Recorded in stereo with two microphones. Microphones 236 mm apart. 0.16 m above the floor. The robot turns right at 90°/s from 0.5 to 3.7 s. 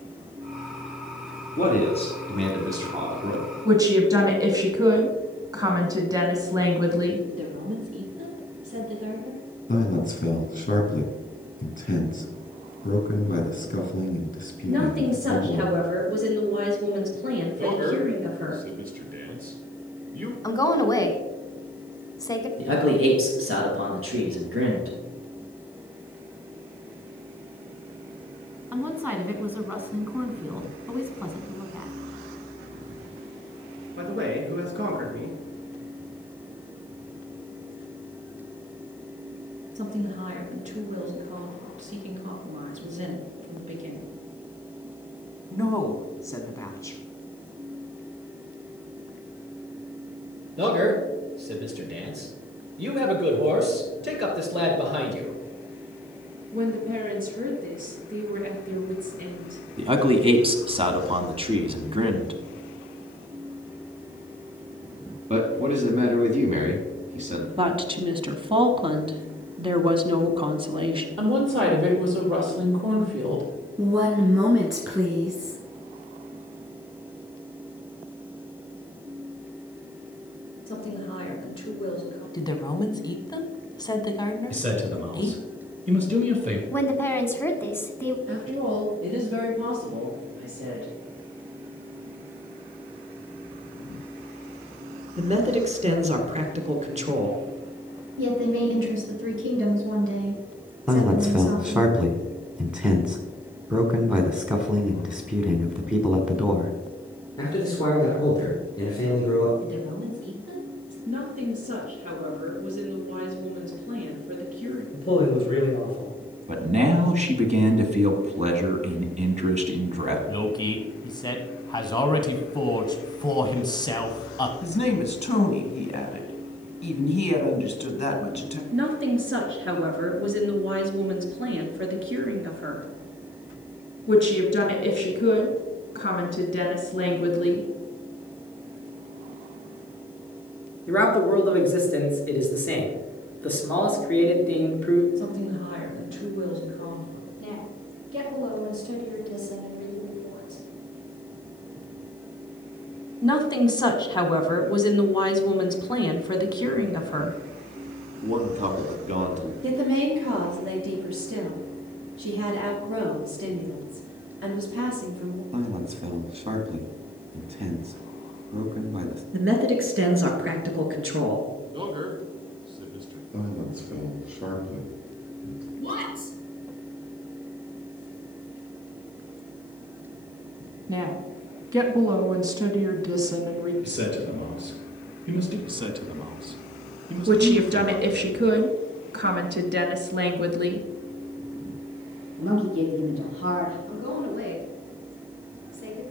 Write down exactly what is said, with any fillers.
What is? Demanded Mister Hawthorne. Would she have done it if she could? Commented Dennis languidly. The Romans eat them? Said the gardener. Silence fell sharply, intense, broken by the scuffling and disputing. Nothing such, however, was in the wise woman's plan for the curing of her. Said Mister Dance. You? I'm going away. Say good. The ugly apes sat upon the trees and grinned. On one side of it was a rustling cornfield, always pleasant to look at. By the way, who has conquered me? Something higher than two wills and call, seeking compromise was in it from the beginning. No, said the Bachelor. Nugger, said Mister Dance, you have a good horse. Take up this lad behind you. When the parents heard this, they were at their wits' end. The ugly apes sat upon the trees and grinned. But what is the matter with you, Mary? He said. But to Mister Falkland, there was no consolation. On one side of it was a rustling cornfield. One moment, please. Something higher than two wills ago. Did the Romans eat them? Said the gardener. He said to the mouse. Eat? You must do me a favor. When the parents heard this, they... After all, it is very possible, I said. The method extends our practical control. Yet they may interest the three kingdoms one day. Silence fell sharply, intense, broken by the scuffling and disputing of the people at the door. After the squire got older, and a family grew up... Did the Romans eat them? Nothing such, however, was in the wise woman's plan for the curing. The pulling was really awful. But now she began to feel pleasure and interest in Drevin. Loki, he said, has already forged for himself a... His name is Tony, he added. Even he had understood that much too. Nothing such, however, was in the wise woman's plan for the curing of her. Would she have done it if she could? Commented Dennis languidly. Throughout the world of existence, it is the same. The smallest created thing proves something higher than two wills in common. Now, get below and study your desk and read the reports. Nothing such, however, was in the wise woman's plan for the curing of her. One couple had gone to... Yet the main cause lay deeper still. She had outgrown stimulants, and was passing from... Silence fell sharply, intense, broken by the... The method extends our practical control. Dogger, said Mister Silence fell sharply. What? Now, get below and study your discipline and read... He said to the mouse. He must have said to the mouse. Would she have done it if she could? Commented Dennis languidly. Monkey gave the image a hard... I'm going away.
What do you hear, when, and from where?
1.6 s a man speaking: 100° left, 2 m; by 3.5 s 90° right, 2 m
3.6 s a woman speaking: 20° right (ahead or behind), 1.8 m; by 7.2 s 15° right (ahead or behind), 1.8 m
7.3 s a woman speaking: 75° right (ahead or behind), 5 m
9.7 s a man speaking: 35° left (ahead or behind), 3 m
14.7 s a woman speaking: 40° right (ahead or behind), 3.5 m
17.6 s a man speaking: 40° right (ahead or behind), 2.5 m
20.4 s a woman speaking: 15° left (ahead or behind), 1.0 m
22.6 s a man speaking: 60° right (ahead or behind), 4 m
28.7 s a woman speaking: 10° right (ahead or behind), 1.7 m
34.0 s a man speaking: 50° right (ahead or behind), 3 m
39.8 s a woman speaking: 30° right (ahead or behind), 2.5 m
45.5 s a woman speaking: 15° left (ahead or behind), 1.1 m
50.6 s a man speaking: 45° right (ahead or behind), 4 m
56.5 s a woman speaking: 35° right (ahead or behind), 3 m
59.8 s a man speaking: 25° right (ahead or behind), 1.2 m
65.3 s a man speaking: 30° right (ahead or behind), 1.4 m
67.6 s a woman speaking: 20° right (ahead or behind), 1.0 m
71.2 s a woman speaking: 55° right (ahead or behind), 4.5 m
73.8 s a woman speaking: 15° right (ahead or behind), 2 m
80.7 s a woman speaking: 20° left (ahead or behind), 3 m
82.3 s a woman speaking: 15° left (ahead or behind), 1.0 m
84.5 s a man speaking: 30° right (ahead or behind), 2 m
86.7 s a woman speaking: 10° left (ahead or behind), 1.2 m
88.3 s a woman speaking: 65° right (ahead or behind), 3.5 m
95.2 s a man speaking: 30° right (ahead or behind), 1.6 m
98.2 s a woman speaking: 60° right (ahead or behind), 4.5 m
100.9 s a man speaking: 5° right (ahead or behind), 1.1 m
107.4 s a man speaking: 15° left (ahead or behind), 2.5 m
109.6 s a woman speaking: 50° right (ahead or behind), 4 m
111.0 s a woman speaking: 35° right (ahead or behind), 5.5 m
114.9 s a man speaking: 20° left (ahead or behind), 4.5 m
116.5 s a man speaking: 30° right (ahead or behind), 1.7 m
120.3 s a man speaking: 15° left (ahead or behind), 1.2 m
124.6 s a woman speaking: 30° left (ahead or behind), 1.8 m
128.7 s a woman speaking: 55° right (ahead or behind), 2.5 m
134.1 s a woman speaking: 35° left (ahead or behind), 2.5 m
140.9 s a man speaking: 10° left (ahead or behind), 2.5 m
145.2 s a woman speaking: 55° right (ahead or behind), 5.5 m
147.4 s a woman speaking: 70° right (ahead or behind), 5 m
153.2 s a woman speaking: 20° left (ahead or behind), 1.1 m
158.2 s a man speaking: 30° right (ahead or behind), 1.3 m
159.6 s a woman speaking: 60° right (ahead or behind), 3.5 m
165.5 s a man speaking: 25° right (ahead or behind), 1.3 m
169.3 s a man speaking: 60° right (ahead or behind), 2 m
171.7 s a man speaking: 20° right (ahead or behind), 1.5 m
173.3 s a man speaking: 5° right (ahead or behind), 3 m
175.8 s a woman speaking: 35° left (ahead or behind), 3.5 m
180.9 s a woman speaking: 15° right (ahead or behind), 1.5 m
183.8 s a man speaking: 50° right (ahead or behind), 3.5 m
185.7 s a man speaking: 20° right (ahead or behind), 1.1 m
187.3 s a woman speaking: 45° right (ahead or behind), 1.4 m
192.4 s a woman speaking: 65° right (ahead or behind), 5.5 m
193.9 s a woman speaking: 50° right (ahead or behind), 4 m